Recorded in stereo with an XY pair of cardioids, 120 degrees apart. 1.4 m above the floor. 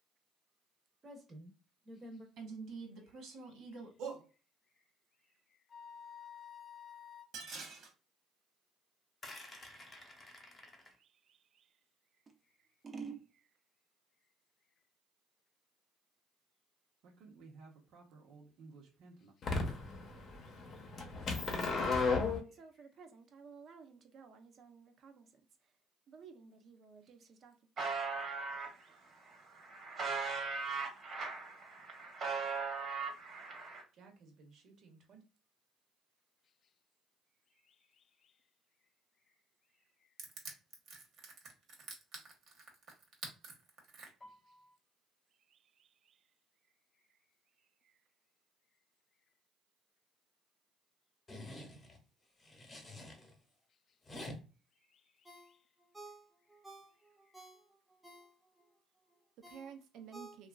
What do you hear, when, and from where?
1.0 s a woman speaking: 25° right, 0.8 m
2.4 s a woman speaking: 70° right, 1.4 m
4.0 s a shout: 65° right, 1.2 m
5.7 s a flute: 25° left, 1.1 m
7.3 s dishes clattering: 55° right, 1.1 m
9.2 s a rattle: 25° left, 1.0 m
12.3 s scissors: 30° right, 0.6 m
17.0 s a man speaking: 65° right, 0.8 m
19.4 s a door slam: 50° left, 0.7 m
22.5 s a woman speaking: 45° right, 0.6 m
27.8 s a buzzer: 45° right, 1.0 m
33.9 s a woman speaking: 60° right, 1.0 m
40.2 s crushing: 55° right, 1.1 m
44.2 s a piano: 25° left, 1.0 m
51.3 s a zipper: 25° left, 1.0 m
55.2 s a ringtone: 5° right, 0.7 m
59.4 s a woman speaking: 70° right, 0.6 m